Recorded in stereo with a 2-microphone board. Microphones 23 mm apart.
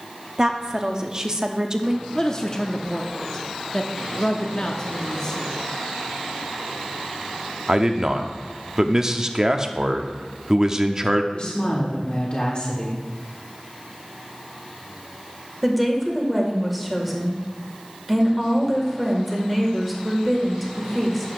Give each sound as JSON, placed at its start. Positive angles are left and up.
{"t": 0.4, "sound": "a woman speaking", "side_deg": -25, "distance_m": 0.8}
{"t": 2.1, "sound": "a man speaking", "side_deg": 30, "distance_m": 0.7}
{"t": 7.7, "sound": "a man speaking", "side_deg": -20, "distance_m": 0.7}
{"t": 11.3, "sound": "a woman speaking", "side_deg": 40, "distance_m": 1.6}
{"t": 15.6, "sound": "a woman speaking", "side_deg": 0, "distance_m": 2.0}